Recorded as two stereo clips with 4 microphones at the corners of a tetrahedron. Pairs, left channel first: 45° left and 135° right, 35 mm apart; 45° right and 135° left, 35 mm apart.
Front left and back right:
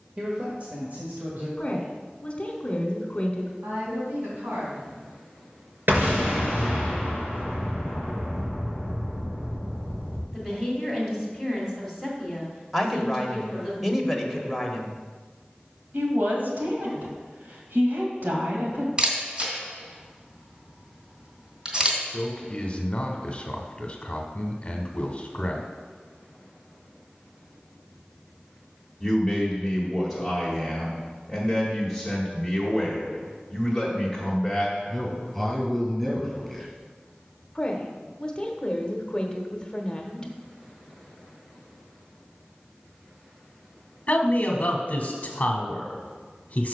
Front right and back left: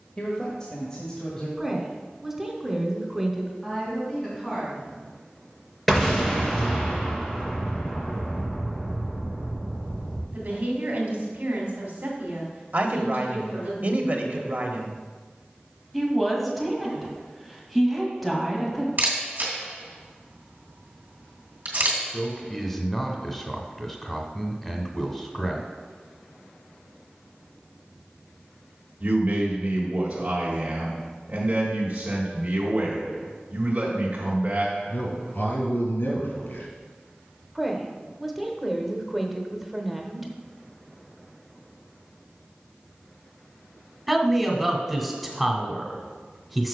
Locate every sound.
0.2 s a man speaking: 90° right, 1.2 m; by 1.5 s 115° right, 1.9 m
1.6 s a woman speaking: 65° left, 1.3 m
3.6 s a woman speaking: 125° right, 3.5 m
5.9 s an explosion: 125° right, 3.5 m
10.3 s a woman speaking: 150° left, 1.9 m
12.7 s a man speaking: 145° left, 1.2 m
15.9 s a woman speaking: 135° right, 1.8 m
19.0 s a camera shutter: 170° left, 2.5 m
22.1 s a man speaking: 35° left, 1.0 m
29.0 s a man speaking: 145° left, 1.5 m
34.9 s a man speaking: 40° right, 3 m
37.5 s a woman speaking: 55° left, 0.9 m
44.1 s a man speaking: 55° left, 1.0 m